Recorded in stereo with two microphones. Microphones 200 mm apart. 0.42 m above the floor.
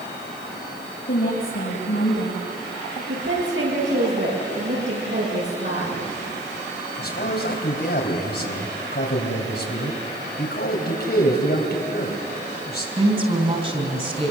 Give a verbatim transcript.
The next day, Monday, he put his finger to his lip and looked incredibly sly. As far as I can gather, he said, coughing out this week, you call it decay of the October. Your spoons were much in his state.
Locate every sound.
1.1 s a woman speaking: 65° left (ahead or behind), 3 m
3.1 s a woman speaking: 75° right (ahead or behind), 8 m
7.0 s a man speaking: 55° left (ahead or behind), 3 m
13.0 s a woman speaking: 30° right (ahead or behind), 3 m